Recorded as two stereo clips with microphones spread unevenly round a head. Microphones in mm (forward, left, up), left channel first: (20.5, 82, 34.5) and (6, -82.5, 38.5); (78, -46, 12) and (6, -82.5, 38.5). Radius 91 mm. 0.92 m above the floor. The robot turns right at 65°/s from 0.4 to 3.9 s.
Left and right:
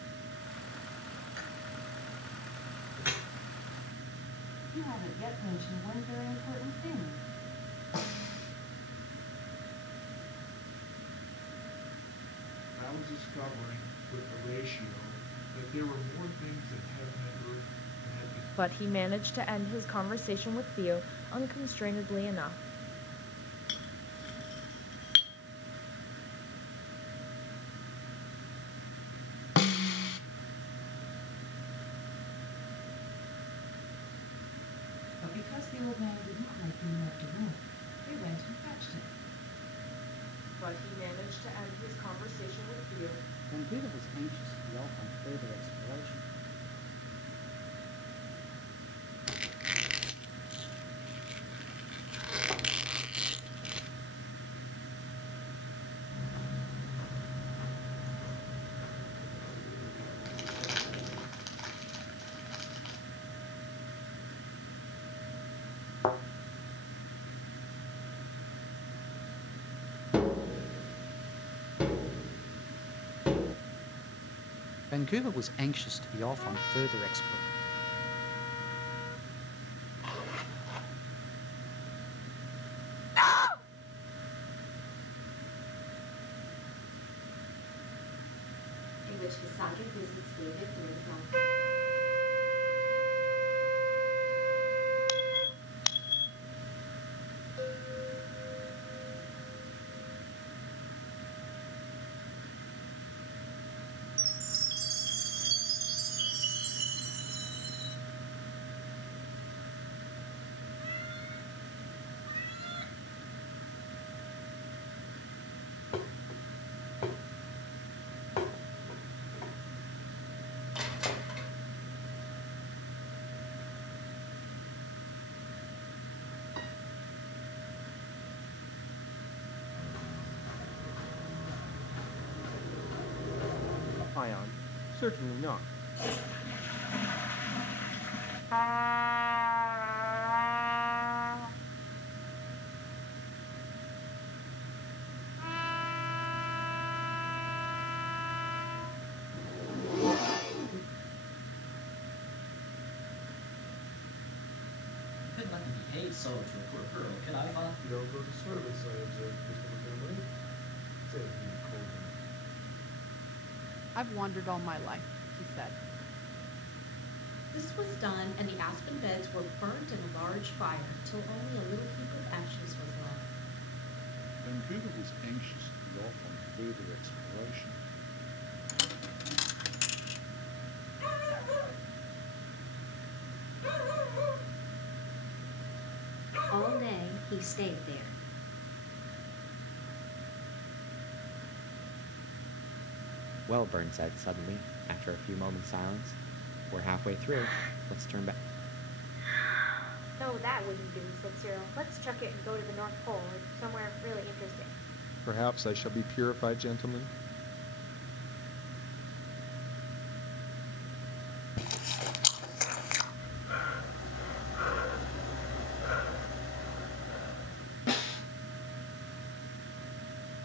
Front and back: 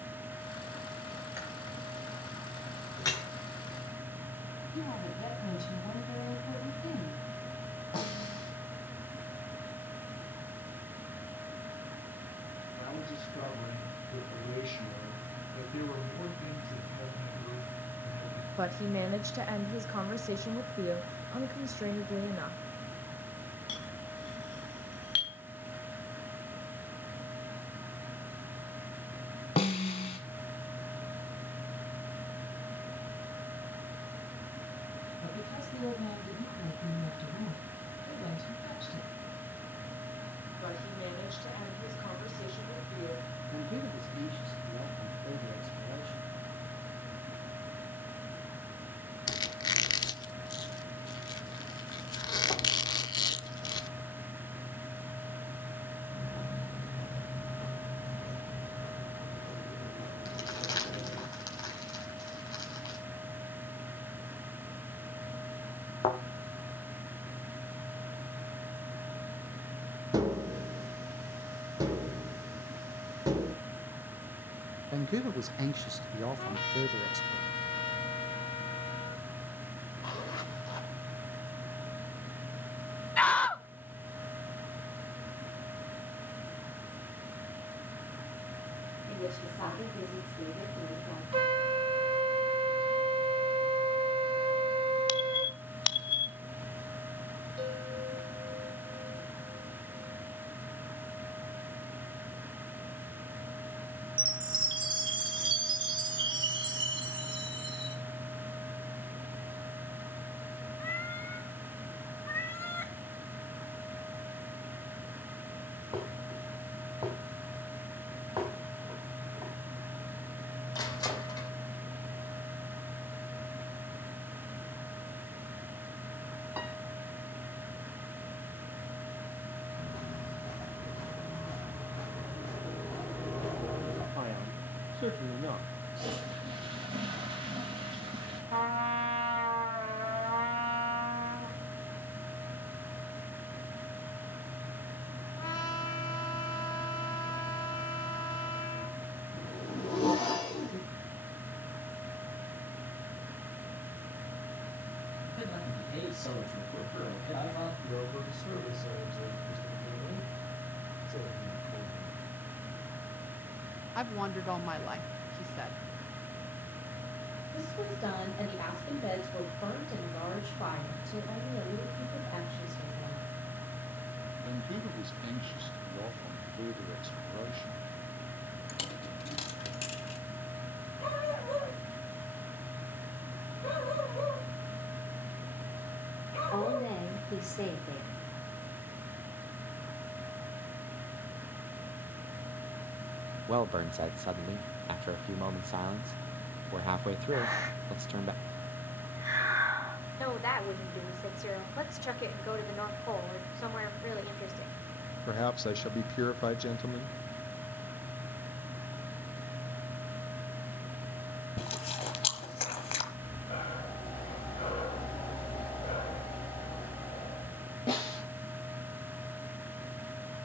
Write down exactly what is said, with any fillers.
You haven't yet mentioned one very important thing. I was discovering with the ratio that there were more things in heaven and earth than had been. But he managed to end his conversation with Theo unconstrainedly enough. But because the old man did not like being left alone, they went and fetched him. But he managed to end his conversation with Theo. When Peter was anxious to be off on further exploration. Vancouver was anxious to be off on further exploration. In which Misaki visits David near the gun. Ion, certainly not. You've been letting me behave so for a poor girl, kid. I thought... Theo, for the service, I observed reasonable memory. Say it more coldly. I've wandered all my life, he said. This was done, and the aspen beds were burnt in a large fire, till only a little heap of ashes was left. When Peter was anxious to be off on further exploration. All day he stayed there. Well, Byrne said suddenly, after a few moments' silence, we're halfway through. Let's turn back. No, that wouldn't do, said Cyril. Let's chuck it and go to the North Pole, or somewhere really interesting. Perhaps I shall be purified, gentlemen.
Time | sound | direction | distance
1.4 | chewing | 95° right | 8 m
3.0 | dripping | 25° right | 7.5 m
4.7 | a woman speaking | 5° left | 8 m
7.9 | a snare drum | 35° left | 9.5 m
12.8 | a man speaking | 25° left | 7.5 m
18.6 | a woman speaking | 150° left | 0.8 m
23.7 | a clink | 75° left | 3.5 m
29.6 | a snare drum | 70° left | 1.5 m
35.2 | a woman speaking | 40° left | 9.5 m
40.6 | a woman speaking | 15° left | 9.5 m
43.5 | a man speaking | 165° right | 1.6 m
49.3 | a squeak | 15° right | 0.7 m
56.1 | footsteps | 110° left | 3 m
60.2 | crumpling | 5° right | 4.5 m
66.0 | a thud | 25° left | 3.5 m
70.1 | tapping | 175° right | 1.0 m
74.9 | a man speaking | 170° left | 0.8 m
76.4 | a trumpet | 20° left | 1.2 m
80.0 | a zipper | 5° right | 3 m
83.2 | a scream | 30° left | 0.5 m
89.1 | a woman speaking | 95° left | 7 m
91.3 | a flute | 140° right | 1.0 m
95.1 | a squeak | 25° left | 0.5 m
97.6 | a bell | 165° right | 0.8 m
104.2 | a chime | 130° right | 1.8 m
110.8 | a cat meowing | 45° right | 1.3 m
115.9 | dishes clattering | 140° left | 3.5 m
120.8 | crushing | 10° right | 3 m
126.6 | a piano | 90° right | 2 m
129.8 | footsteps | 80° left | 9.5 m
134.2 | a man speaking | 155° left | 1.2 m
136.0 | a toilet flushing | 160° left | 1.6 m
138.5 | a trumpet | 165° left | 2 m
145.4 | a trumpet | 15° right | 4 m
149.3 | a zipper | 20° left | 6.5 m
155.2 | a man speaking | 80° left | 8.5 m
157.8 | a man speaking | straight ahead | 4.5 m
163.9 | a woman speaking | 15° right | 0.8 m
167.5 | a woman speaking | 90° left | 4.5 m
174.4 | a man speaking | 130° right | 2 m
178.7 | a dropped coin | 80° left | 0.7 m
181.0 | a dog barking | 75° left | 9 m
186.5 | a woman speaking | 85° left | 3.5 m
193.5 | a man speaking | 140° right | 0.7 m
197.3 | breathing | 95° right | 1.9 m
200.2 | a woman speaking | 20° right | 3.5 m
205.3 | a man speaking | 25° left | 0.6 m
211.6 | chewing | 45° left | 1.5 m
213.1 | breathing | 80° left | 2.0 m
217.9 | a snare drum | 75° left | 7.5 m